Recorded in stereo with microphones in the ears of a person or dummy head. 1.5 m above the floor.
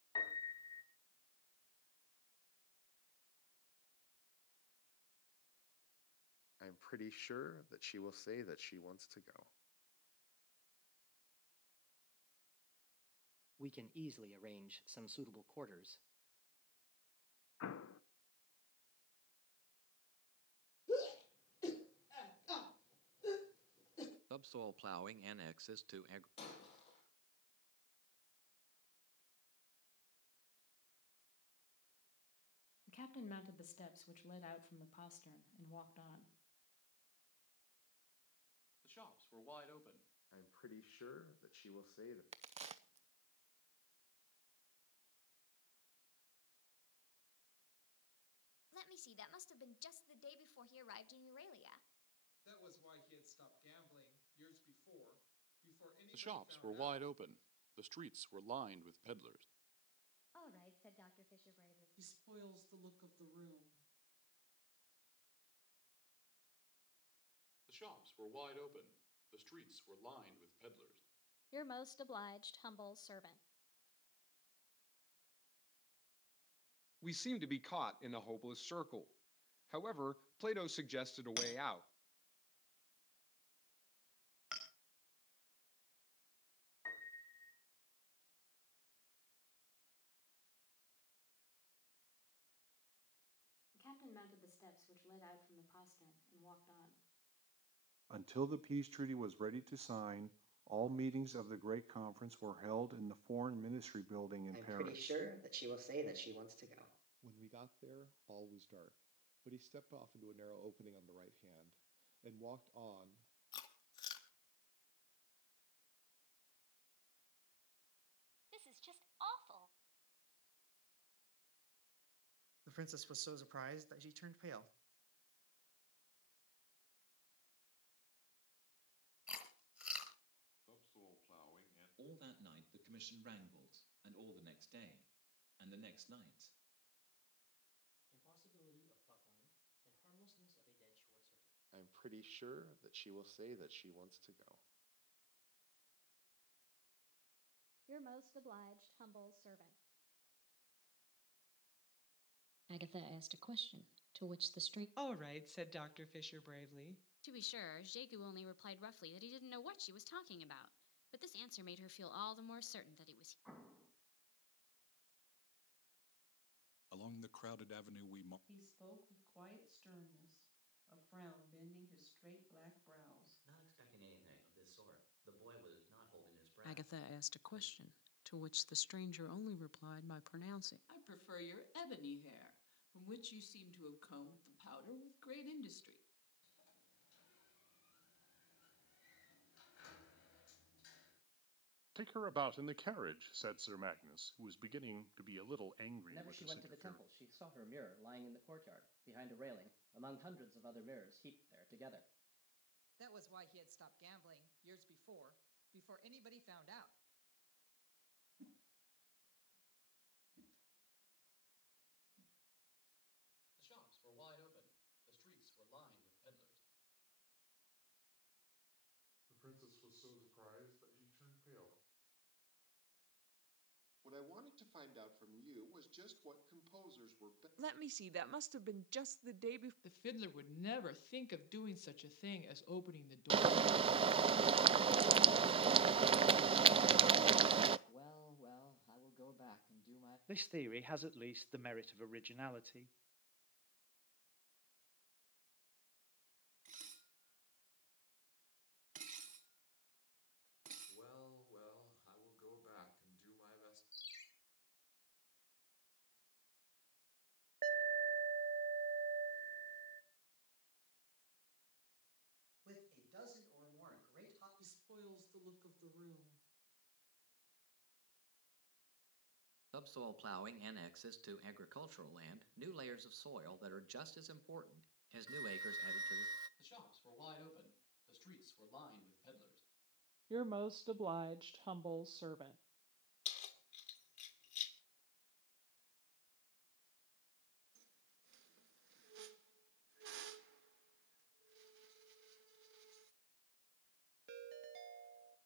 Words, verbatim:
I'm pretty sure that she will say that she wants to go. We can easily arrange some suitable quarters. Subsoil plowing annexes to ag... The captain mounted the steps which led out from the postern and walked on. The shops were wide open. I'm pretty sure that she will say that... Let me see, that must have been just the day before he arrived in Euralia. That was why he had stopped gambling years before, before anybody. The shops were wide open. The streets were lined with peddlers. All right, said Doctor Fisher bravely. He spoils the look of the room. The shops were wide open. The streets were lined with peddlers. Your most obliged, humble servant. We seem to be caught in a hopeless circle. However, Plato suggested a way out. The captain mounted the steps which led out from the postern and walked on. Until the peace treaty was ready to sign, all meetings of the Great Conference were held in the Foreign Ministry building in I'm Paris. I'm pretty sure that she will say that she wants to go. When we got there, all was dark, but he stepped off into a narrow opening on the right hand and walked on. This is just awful. The princess was so surprised that she turned pale. Subsoil plowing and... All that night the commission wrangled, and all the next day, and the next night. Impossibility of buckling and harmlessness of a dead short circuit. I'm pretty sure that she will say that she wants to go. Your most obliged, humble servant. Agatha asked a question, to which the straight... All right, said Doctor Fisher bravely. To be sure, Jegu only replied roughly that he didn't know what she was talking about, but this answer made her feel all the more certain that it was... Along the crowded avenue we... Mo- he spoke with quiet sternness, a frown bending his straight black brows. Not expecting anything of this sort. The boy was not holding his breath. Agatha asked a question, to which the stranger only replied by pronouncing... I prefer your ebony hair, from which you seem to have combed the powder with great industry. Take her about in the carriage, said Sir Magnus, who was beginning to be a little angry. Whenever she went to the temple, she saw her mirror lying in the courtyard, behind a railing, among hundreds of other mirrors heaped there together. That was why he had stopped gambling years before, before anybody found out. The shops were wide open. The streets were lined with peddlers. The princess was so surprised that she turned pale. What I wanted to find out from you was just what composers were... Be- Let me see, that must have been just the day before... The fiddler would never think of doing such a thing as opening the door. Well, well, I will go back and do my... This theory has at least the merit of originality. Well, well, I will go back and do my best. With a dozen or more great hot... He spoils the look of the room. Subsoil plowing annexes to agricultural land new layers of soil that are just as important as new acres added to the... The shops were wide open. The streets were lined with peddlers. Your most obliged, humble servant.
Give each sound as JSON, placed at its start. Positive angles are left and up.
{"t": 0.1, "sound": "a piano", "side_deg": 20, "distance_m": 3.5}
{"t": 6.6, "sound": "a man speaking", "side_deg": 50, "distance_m": 0.6}
{"t": 13.6, "sound": "a man speaking", "side_deg": 0, "distance_m": 0.6}
{"t": 17.6, "sound": "an explosion", "side_deg": 80, "distance_m": 0.9}
{"t": 20.9, "sound": "a shout", "side_deg": 25, "distance_m": 5.0}
{"t": 24.3, "sound": "a man speaking", "side_deg": -70, "distance_m": 0.5}
{"t": 26.4, "sound": "breaking glass", "side_deg": 30, "distance_m": 6.5}
{"t": 32.9, "sound": "a woman speaking", "side_deg": 35, "distance_m": 2.5}
{"t": 38.8, "sound": "a man speaking", "side_deg": 5, "distance_m": 2.5}
{"t": 40.3, "sound": "a man speaking", "side_deg": 75, "distance_m": 1.5}
{"t": 42.3, "sound": "a crack", "side_deg": -40, "distance_m": 0.7}
{"t": 48.7, "sound": "a woman speaking", "side_deg": 80, "distance_m": 1.5}
{"t": 52.5, "sound": "a woman speaking", "side_deg": 85, "distance_m": 6.5}
{"t": 56.1, "sound": "a man speaking", "side_deg": -40, "distance_m": 0.6}
{"t": 60.3, "sound": "a woman speaking", "side_deg": 5, "distance_m": 2.0}
{"t": 62.0, "sound": "a woman speaking", "side_deg": -75, "distance_m": 3.5}
{"t": 67.7, "sound": "a man speaking", "side_deg": 0, "distance_m": 4.5}
{"t": 71.5, "sound": "a woman speaking", "side_deg": 15, "distance_m": 0.9}
{"t": 77.0, "sound": "a man speaking", "side_deg": 10, "distance_m": 0.7}
{"t": 81.4, "sound": "a clink", "side_deg": -5, "distance_m": 6.0}
{"t": 86.8, "sound": "a piano", "side_deg": 10, "distance_m": 2.5}
{"t": 93.7, "sound": "a woman speaking", "side_deg": 10, "distance_m": 5.0}
{"t": 98.1, "sound": "a man speaking", "side_deg": -35, "distance_m": 0.5}
{"t": 104.5, "sound": "a man speaking", "side_deg": -50, "distance_m": 3.5}
{"t": 107.2, "sound": "a man speaking", "side_deg": -30, "distance_m": 0.6}
{"t": 113.5, "sound": "chewing", "side_deg": 30, "distance_m": 2.5}
{"t": 118.5, "sound": "a woman speaking", "side_deg": -30, "distance_m": 0.6}
{"t": 122.7, "sound": "a man speaking", "side_deg": -80, "distance_m": 1.1}
{"t": 129.3, "sound": "chewing", "side_deg": 0, "distance_m": 5.5}
{"t": 130.7, "sound": "a man speaking", "side_deg": 30, "distance_m": 3.5}
{"t": 132.0, "sound": "a man speaking", "side_deg": -55, "distance_m": 3.0}
{"t": 138.1, "sound": "a man speaking", "side_deg": 40, "distance_m": 6.5}
{"t": 141.7, "sound": "a man speaking", "side_deg": -35, "distance_m": 1.0}
{"t": 147.9, "sound": "a woman speaking", "side_deg": -50, "distance_m": 1.0}
{"t": 152.7, "sound": "a woman speaking", "side_deg": -25, "distance_m": 1.4}
{"t": 155.0, "sound": "a woman speaking", "side_deg": 5, "distance_m": 1.3}
{"t": 157.2, "sound": "a woman speaking", "side_deg": 75, "distance_m": 1.1}
{"t": 163.4, "sound": "an explosion", "side_deg": -5, "distance_m": 2.0}
{"t": 166.9, "sound": "a man speaking", "side_deg": 80, "distance_m": 0.6}
{"t": 168.5, "sound": "a woman speaking", "side_deg": -5, "distance_m": 9.0}
{"t": 173.4, "sound": "a man speaking", "side_deg": -70, "distance_m": 6.0}
{"t": 176.6, "sound": "a woman speaking", "side_deg": 80, "distance_m": 0.7}
{"t": 180.9, "sound": "a woman speaking", "side_deg": 85, "distance_m": 3.0}
{"t": 186.4, "sound": "a sliding door", "side_deg": 80, "distance_m": 5.0}
{"t": 191.9, "sound": "a man speaking", "side_deg": -30, "distance_m": 0.5}
{"t": 196.1, "sound": "a man speaking", "side_deg": -10, "distance_m": 1.8}
{"t": 203.0, "sound": "a woman speaking", "side_deg": -80, "distance_m": 1.6}
{"t": 208.4, "sound": "a whoosh", "side_deg": -70, "distance_m": 5.0}
{"t": 213.6, "sound": "a man speaking", "side_deg": 35, "distance_m": 9.0}
{"t": 219.3, "sound": "a man speaking", "side_deg": -15, "distance_m": 6.0}
{"t": 224.0, "sound": "a man speaking", "side_deg": -25, "distance_m": 4.0}
{"t": 227.6, "sound": "a woman speaking", "side_deg": -60, "distance_m": 0.5}
{"t": 229.8, "sound": "a woman speaking", "side_deg": 55, "distance_m": 1.3}
{"t": 233.3, "sound": "boiling", "side_deg": -25, "distance_m": 0.5}
{"t": 237.9, "sound": "a man speaking", "side_deg": 30, "distance_m": 1.7}
{"t": 240.3, "sound": "a man speaking", "side_deg": 0, "distance_m": 0.9}
{"t": 246.7, "sound": "dishes clattering", "side_deg": -50, "distance_m": 1.2}
{"t": 250.9, "sound": "a man speaking", "side_deg": 70, "distance_m": 6.0}
{"t": 253.9, "sound": "a ringtone", "side_deg": 25, "distance_m": 3.5}
{"t": 257.6, "sound": "an alarm", "side_deg": -50, "distance_m": 0.9}
{"t": 262.6, "sound": "a man speaking", "side_deg": -60, "distance_m": 8.0}
{"t": 264.6, "sound": "a woman speaking", "side_deg": -85, "distance_m": 5.0}
{"t": 269.7, "sound": "a man speaking", "side_deg": -85, "distance_m": 1.7}
{"t": 275.3, "sound": "a flute", "side_deg": -20, "distance_m": 0.8}
{"t": 276.6, "sound": "a man speaking", "side_deg": 30, "distance_m": 7.0}
{"t": 280.3, "sound": "a woman speaking", "side_deg": -20, "distance_m": 0.7}
{"t": 283.2, "sound": "keys jangling", "side_deg": 50, "distance_m": 3.0}
{"t": 287.8, "sound": "a squeak", "side_deg": -65, "distance_m": 1.3}
{"t": 294.3, "sound": "a ringtone", "side_deg": -65, "distance_m": 1.4}